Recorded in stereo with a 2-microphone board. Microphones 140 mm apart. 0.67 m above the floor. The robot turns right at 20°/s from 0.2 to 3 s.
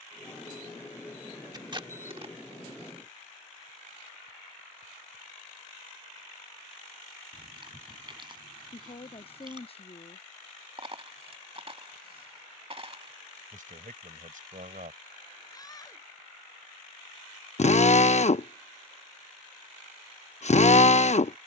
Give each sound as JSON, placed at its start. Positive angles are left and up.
{"t": 1.5, "sound": "tape being pulled", "side_deg": -30}
{"t": 7.3, "sound": "chewing", "side_deg": -35}
{"t": 8.7, "sound": "a woman speaking", "side_deg": 45}
{"t": 10.8, "sound": "a dropped coin", "side_deg": -40}
{"t": 13.5, "sound": "a man speaking", "side_deg": -75}
{"t": 15.5, "sound": "a scream", "side_deg": 25}
{"t": 17.6, "sound": "a drill", "side_deg": 55}